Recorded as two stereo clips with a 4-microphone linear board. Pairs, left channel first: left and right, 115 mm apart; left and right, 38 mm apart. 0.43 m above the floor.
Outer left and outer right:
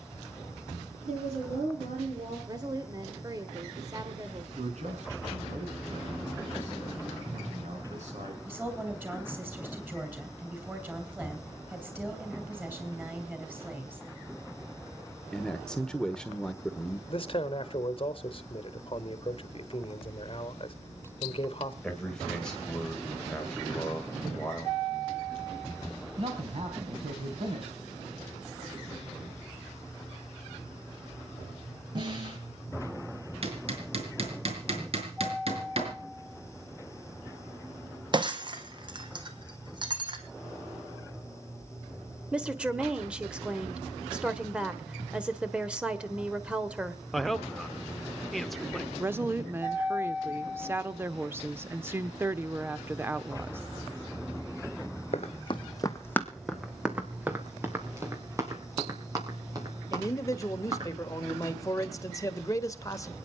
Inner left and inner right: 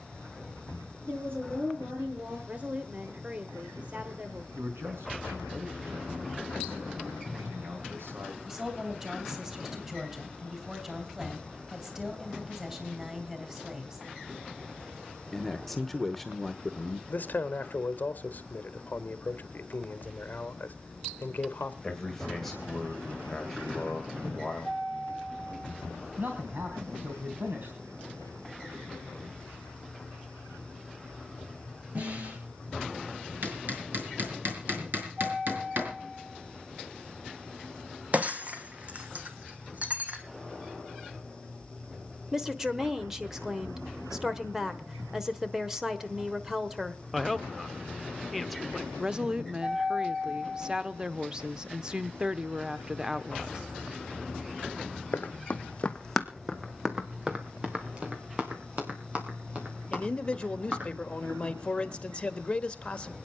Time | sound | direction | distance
1.0 | a woman speaking | 70° right (ahead or behind) | 9.5 m
2.5 | a woman speaking | 30° right (ahead or behind) | 1.7 m
4.5 | a man speaking | 80° right | 6 m
8.5 | a woman speaking | 15° right (ahead or behind) | 4 m
15.3 | a man speaking | 5° left (ahead or behind) | 1.2 m
17.1 | a man speaking | 50° left (ahead or behind) | 1.3 m
21.8 | a man speaking | 5° left (ahead or behind) | 2.5 m
26.2 | a man speaking | 55° right (ahead or behind) | 3 m
31.9 | a snare drum | 40° right (ahead or behind) | 7 m
33.4 | hammering | 60° right (ahead or behind) | 4.5 m
38.1 | breaking glass | 45° right (ahead or behind) | 1.6 m
42.3 | a woman speaking | 10° right (ahead or behind) | 1.4 m
47.1 | a woman speaking | centre (ahead or behind) | 0.8 m
49.0 | a woman speaking | 20° right (ahead or behind) | 0.7 m
55.1 | running footsteps | 65° left (ahead or behind) | 1.4 m
59.9 | a man speaking | 30° left (ahead or behind) | 1.6 m